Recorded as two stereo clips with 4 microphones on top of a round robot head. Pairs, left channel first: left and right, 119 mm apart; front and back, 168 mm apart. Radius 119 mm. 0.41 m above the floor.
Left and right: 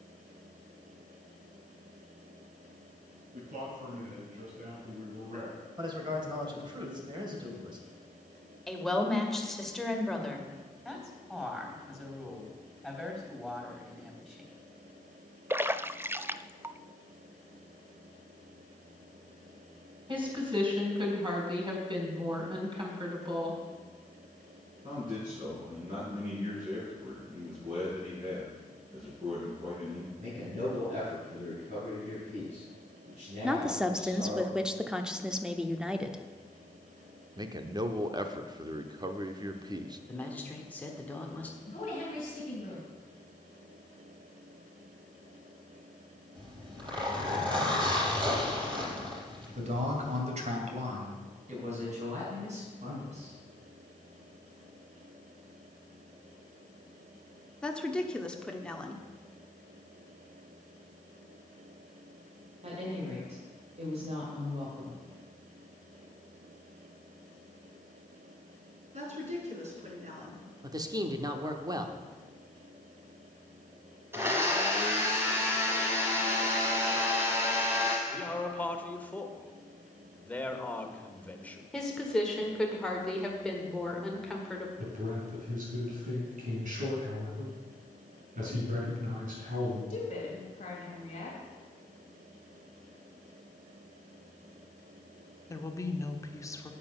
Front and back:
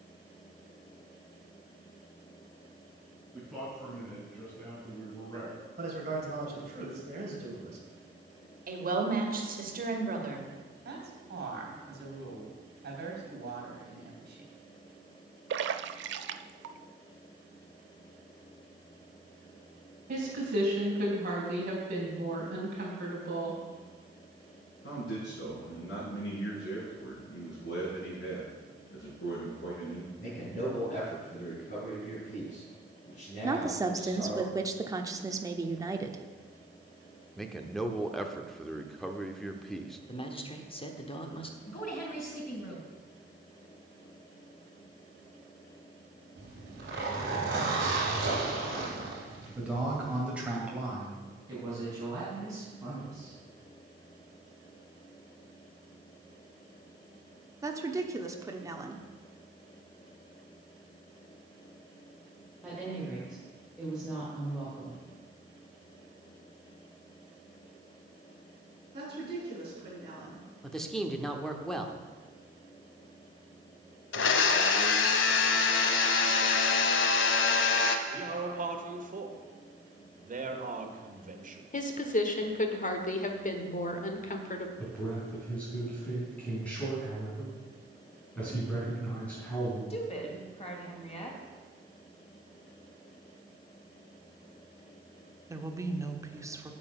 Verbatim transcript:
We thought for a minute just after we were ready. But as regards knowledge and truths, there is a dualism. A well-matched sister and brother. Cats are, as a rule, averse to water in every shape. His position could hardly have been more uncomfortable. Tom did so, and not many years afterward, he was glad that he had, as it brought him quite a new. Make a noble effort for the recovery of your peace. Not the substance with which the consciousness may be united. Make a noble effort for the recovery of your peace. The magistrate said the dog must go to Henry's sleeping room. The dog on the track line. It was a gelatinous fungus. That's ridiculous, put in Ellen. At any rate, it was not unwelcome. That's ridiculous, put in Ellen. But the scheme did not work well. We are a party of four. There are conventions. His position could hardly have been more uncomfortable. The breath of his good faith came short, however, as he recognized how stupid, cried Henriette. There will be no peace for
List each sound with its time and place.
3.3 s a man speaking: 95° right, 5.5 m; by 5.6 s 70° right, 3 m
5.8 s a man speaking: 135° right, 3 m
8.7 s a woman speaking: 175° left, 2 m
10.8 s a man speaking: 175° right, 3 m
15.5 s a splash: 165° right, 0.5 m
20.1 s a woman speaking: 135° right, 4 m
24.8 s a man speaking: 25° right, 6 m
30.2 s a man speaking: 50° right, 5 m
33.4 s a woman speaking: 165° right, 0.8 m
37.4 s a man speaking: 85° right, 0.8 m
40.1 s a man speaking: 25° left, 1.4 m
41.7 s a woman speaking: 40° left, 3 m
46.4 s a zipper: 135° right, 4 m
49.5 s a man speaking: 95° right, 2.5 m
51.5 s a man speaking: 105° right, 4.5 m
57.6 s a woman speaking: 160° left, 1.1 m
62.6 s a woman speaking: 95° right, 2 m
68.9 s a woman speaking: 110° right, 5 m
70.6 s a man speaking: 85° right, 0.9 m
74.1 s a blender: 10° right, 0.7 m
78.1 s a man speaking: 165° left, 1.5 m
81.7 s a woman speaking: 5° left, 1.4 m
84.8 s a man speaking: 85° right, 4.5 m
89.9 s a woman speaking: 50° left, 3 m
95.5 s a woman speaking: 125° left, 1.2 m